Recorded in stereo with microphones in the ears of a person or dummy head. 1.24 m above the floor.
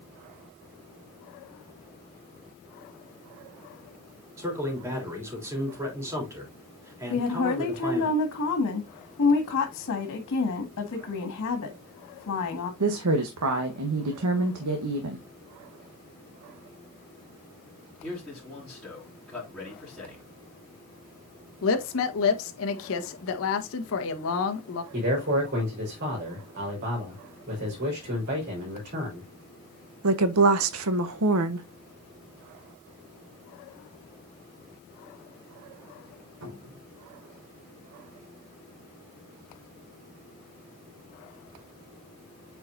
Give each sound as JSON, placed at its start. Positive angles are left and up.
{"t": 4.4, "sound": "a man speaking", "side_deg": -15, "distance_m": 3.0}
{"t": 7.1, "sound": "a woman speaking", "side_deg": 75, "distance_m": 1.7}
{"t": 12.8, "sound": "a woman speaking", "side_deg": -85, "distance_m": 1.1}
{"t": 18.0, "sound": "a man speaking", "side_deg": 0, "distance_m": 3.5}
{"t": 21.6, "sound": "a woman speaking", "side_deg": 65, "distance_m": 1.3}
{"t": 24.9, "sound": "a man speaking", "side_deg": -55, "distance_m": 4.5}
{"t": 30.0, "sound": "a woman speaking", "side_deg": -70, "distance_m": 0.9}
{"t": 36.4, "sound": "a cupboard door", "side_deg": -70, "distance_m": 3.5}